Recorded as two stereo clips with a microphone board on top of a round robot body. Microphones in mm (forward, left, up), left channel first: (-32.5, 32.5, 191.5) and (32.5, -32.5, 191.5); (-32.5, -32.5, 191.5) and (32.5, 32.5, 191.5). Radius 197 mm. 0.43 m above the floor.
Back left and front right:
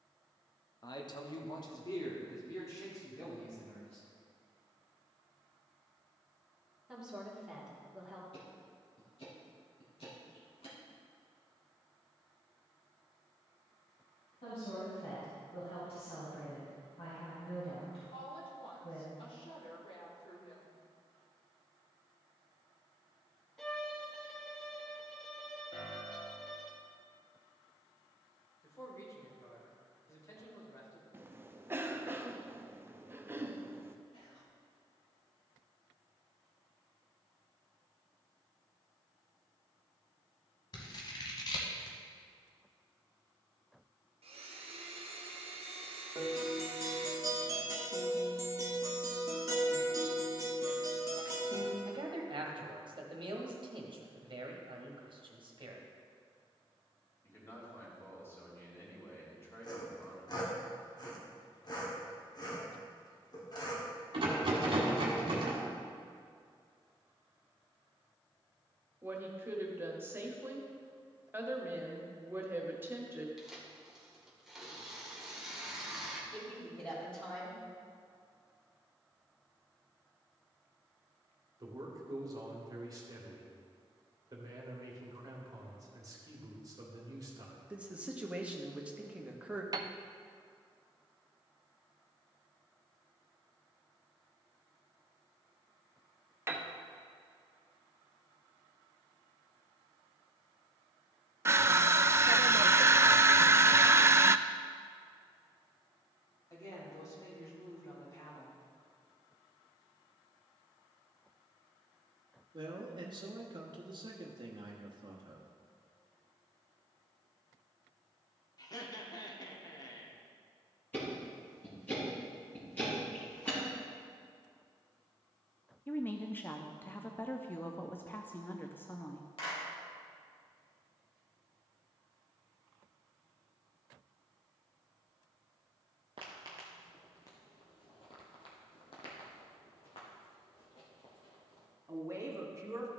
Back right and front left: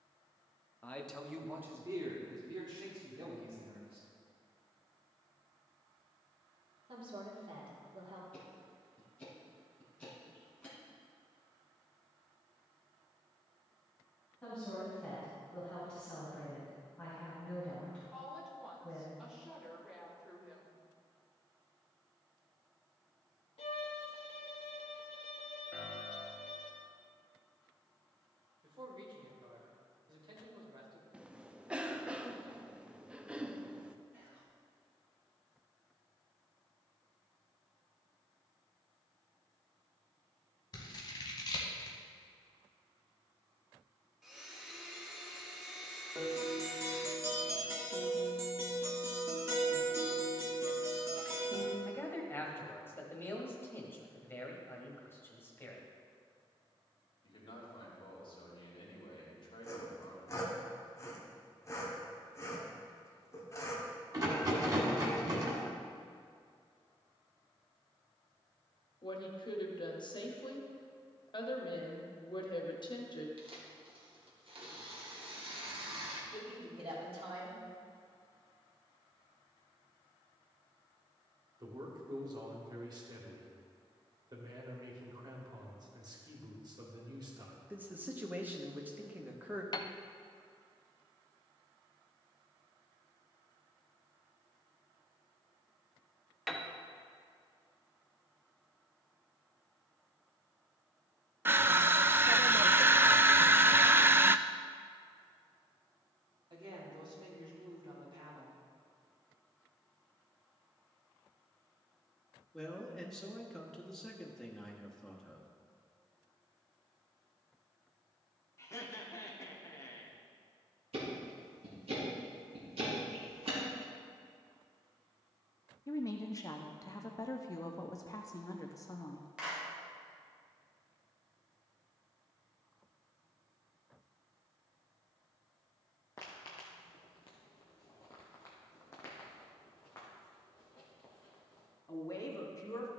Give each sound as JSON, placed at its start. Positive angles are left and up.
{"t": 0.8, "sound": "a man speaking", "azimuth_deg": 160, "distance_m": 1.4}
{"t": 6.9, "sound": "a woman speaking", "azimuth_deg": 35, "distance_m": 2.5}
{"t": 8.3, "sound": "ticking", "azimuth_deg": 150, "distance_m": 3.0}
{"t": 14.4, "sound": "a woman speaking", "azimuth_deg": 145, "distance_m": 3.0}
{"t": 18.1, "sound": "a woman speaking", "azimuth_deg": 130, "distance_m": 2.5}
{"t": 23.6, "sound": "a violin", "azimuth_deg": -140, "distance_m": 0.6}
{"t": 25.7, "sound": "a piano", "azimuth_deg": 145, "distance_m": 2.0}
{"t": 28.6, "sound": "a man speaking", "azimuth_deg": 80, "distance_m": 2.5}
{"t": 31.1, "sound": "a cough", "azimuth_deg": -20, "distance_m": 0.9}
{"t": 34.1, "sound": "whispering", "azimuth_deg": 120, "distance_m": 3.5}
{"t": 40.7, "sound": "scissors", "azimuth_deg": 180, "distance_m": 0.8}
{"t": 44.2, "sound": "a blender", "azimuth_deg": -40, "distance_m": 1.0}
{"t": 46.1, "sound": "a guitar", "azimuth_deg": -5, "distance_m": 1.9}
{"t": 51.9, "sound": "a man speaking", "azimuth_deg": -70, "distance_m": 1.4}
{"t": 57.2, "sound": "a man speaking", "azimuth_deg": -160, "distance_m": 3.0}
{"t": 59.6, "sound": "sawing", "azimuth_deg": 170, "distance_m": 2.0}
{"t": 64.1, "sound": "a rattle", "azimuth_deg": -5, "distance_m": 1.6}
{"t": 69.0, "sound": "a woman speaking", "azimuth_deg": -110, "distance_m": 1.7}
{"t": 73.4, "sound": "tearing paper", "azimuth_deg": 40, "distance_m": 2.0}
{"t": 76.3, "sound": "a woman speaking", "azimuth_deg": 60, "distance_m": 3.5}
{"t": 81.6, "sound": "a man speaking", "azimuth_deg": 5, "distance_m": 2.0}
{"t": 87.7, "sound": "a man speaking", "azimuth_deg": 10, "distance_m": 1.4}
{"t": 89.7, "sound": "a piano", "azimuth_deg": -95, "distance_m": 0.5}
{"t": 96.5, "sound": "a piano", "azimuth_deg": -40, "distance_m": 1.4}
{"t": 101.5, "sound": "crushing", "azimuth_deg": -5, "distance_m": 0.5}
{"t": 106.5, "sound": "a woman speaking", "azimuth_deg": 80, "distance_m": 3.0}
{"t": 112.5, "sound": "a man speaking", "azimuth_deg": -50, "distance_m": 1.1}
{"t": 118.6, "sound": "laughter", "azimuth_deg": 170, "distance_m": 1.7}
{"t": 120.9, "sound": "ticking", "azimuth_deg": 65, "distance_m": 3.5}
{"t": 125.9, "sound": "a woman speaking", "azimuth_deg": -165, "distance_m": 0.8}
{"t": 129.4, "sound": "a clap", "azimuth_deg": 125, "distance_m": 3.0}
{"t": 136.2, "sound": "footsteps", "azimuth_deg": -75, "distance_m": 0.6}
{"t": 141.9, "sound": "a woman speaking", "azimuth_deg": -95, "distance_m": 1.9}